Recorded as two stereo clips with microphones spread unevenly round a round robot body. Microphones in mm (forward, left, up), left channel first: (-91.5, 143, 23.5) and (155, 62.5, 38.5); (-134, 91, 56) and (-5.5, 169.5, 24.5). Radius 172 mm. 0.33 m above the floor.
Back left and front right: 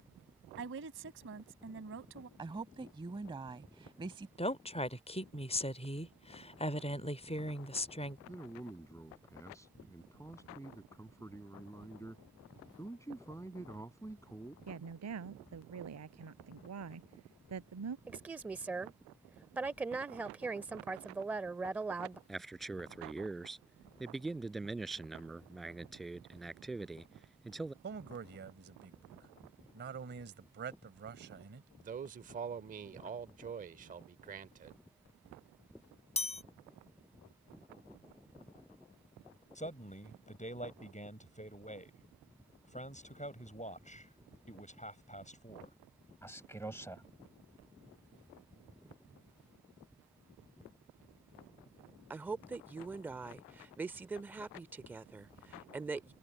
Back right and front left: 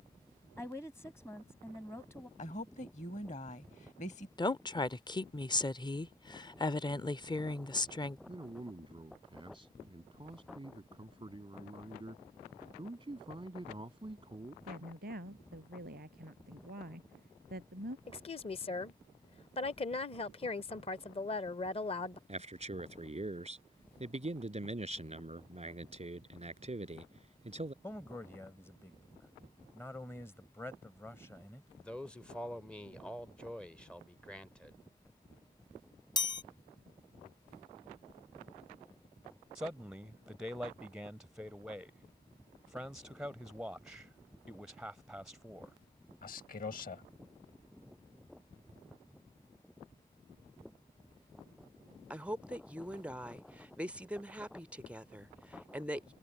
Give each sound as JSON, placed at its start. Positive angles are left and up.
{"t": 0.6, "sound": "a woman speaking", "azimuth_deg": -65}
{"t": 2.4, "sound": "a woman speaking", "azimuth_deg": -95}
{"t": 4.4, "sound": "a woman speaking", "azimuth_deg": 160}
{"t": 8.3, "sound": "a man speaking", "azimuth_deg": 85}
{"t": 14.7, "sound": "a woman speaking", "azimuth_deg": 0}
{"t": 18.1, "sound": "a woman speaking", "azimuth_deg": -105}
{"t": 22.3, "sound": "a man speaking", "azimuth_deg": 75}
{"t": 27.8, "sound": "a man speaking", "azimuth_deg": -65}
{"t": 31.8, "sound": "a man speaking", "azimuth_deg": -50}
{"t": 36.2, "sound": "a chime", "azimuth_deg": 160}
{"t": 39.5, "sound": "a man speaking", "azimuth_deg": 110}
{"t": 46.2, "sound": "a man speaking", "azimuth_deg": -120}
{"t": 52.1, "sound": "a woman speaking", "azimuth_deg": 60}